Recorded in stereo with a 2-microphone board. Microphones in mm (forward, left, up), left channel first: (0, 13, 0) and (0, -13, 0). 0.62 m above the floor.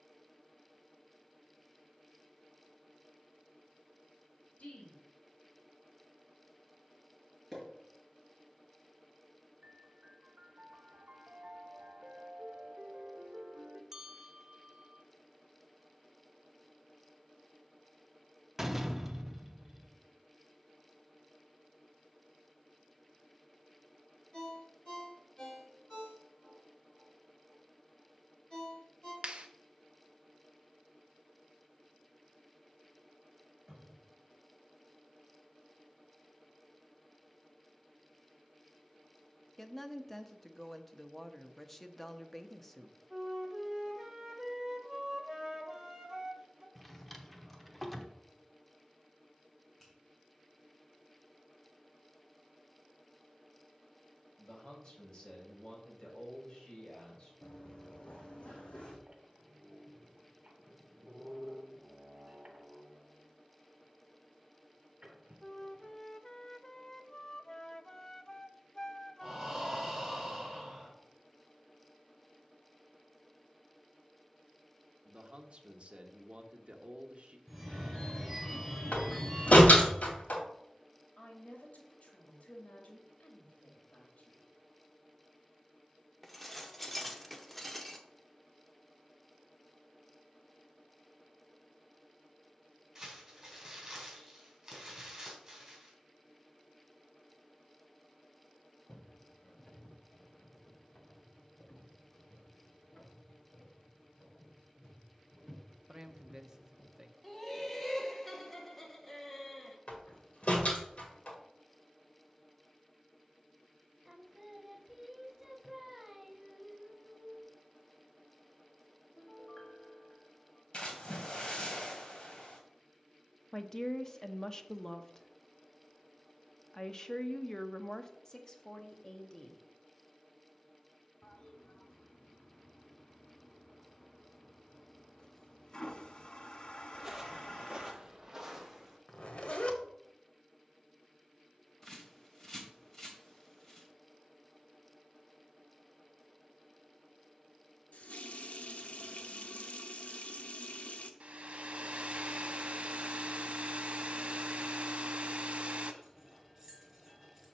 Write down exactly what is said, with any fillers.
D. He had not intended to go into the water, but she had donned her bathing suit. The huntsman said he wanted the old she-ass. The huntsman said he wanted the old she... I never took the trouble to imagine anything about you. Preemptive versus Contei. I'm gonna be surprised. My dearest and much beloved, I assure you your remarks. six forty A D.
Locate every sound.
4.6 s a woman speaking: 60° left (ahead or behind), 3 m
7.5 s a pop: 15° left (ahead or behind), 4.5 m
9.6 s a piano: 85° right, 0.9 m
13.9 s a bell: 25° right (ahead or behind), 0.8 m
18.6 s a door slam: 20° right (ahead or behind), 0.5 m
24.3 s a ringtone: 35° left (ahead or behind), 4 m
29.2 s a clap: 50° right (ahead or behind), 0.8 m
33.7 s a cupboard door: 15° right (ahead or behind), 4.5 m
39.6 s a woman speaking: 5° left (ahead or behind), 0.7 m
43.1 s a flute: 5° right (ahead or behind), 1.4 m
46.8 s a drawer: 5° left (ahead or behind), 0.9 m
49.8 s a finger snap: 15° left (ahead or behind), 3 m
54.4 s a man speaking: 30° left (ahead or behind), 3.5 m
57.4 s running footsteps: 50° left (ahead or behind), 1.9 m; by 59.0 s 60° left (ahead or behind), 3 m
59.1 s a squeak: 35° right (ahead or behind), 1.8 m
65.4 s a flute: 25° left (ahead or behind), 0.5 m
69.2 s breathing: 15° right (ahead or behind), 1.7 m
75.0 s a man speaking: 55° right (ahead or behind), 1.0 m
77.5 s a phone ringing: 10° right (ahead or behind), 4.5 m
78.9 s a door slam: 85° left, 2 m
81.2 s a woman speaking: 75° left (ahead or behind), 2.5 m
86.2 s dishes clattering: 10° left (ahead or behind), 0.9 m
93.0 s crumpling: 15° right (ahead or behind), 3.5 m
98.9 s footsteps: 70° left (ahead or behind), 1.9 m; by 106.9 s 10° left (ahead or behind), 4 m
105.9 s a man speaking: 25° right (ahead or behind), 0.6 m
107.2 s laughter: 5° left (ahead or behind), 1.3 m
109.9 s a door slam: 60° left (ahead or behind), 1.9 m
114.0 s singing: 10° right (ahead or behind), 0.6 m
119.2 s a piano: 25° left (ahead or behind), 1.0 m
120.7 s a splash: 45° left (ahead or behind), 2.5 m
123.5 s a woman speaking: 15° left (ahead or behind), 0.6 m
128.2 s a woman speaking: 25° left (ahead or behind), 0.8 m
131.2 s a toilet flushing: 40° left (ahead or behind), 0.9 m
136.9 s footsteps: 15° right (ahead or behind), 1.0 m; by 139.0 s 10° right (ahead or behind), 2.0 m
139.1 s a zipper: 60° left (ahead or behind), 1.2 m
141.8 s a bird: 20° left (ahead or behind), 2 m
147.9 s a running tap: 65° left (ahead or behind), 0.8 m
151.2 s a hair dryer: 60° right (ahead or behind), 0.8 m
156.0 s cutlery clinking: 10° right (ahead or behind), 4.5 m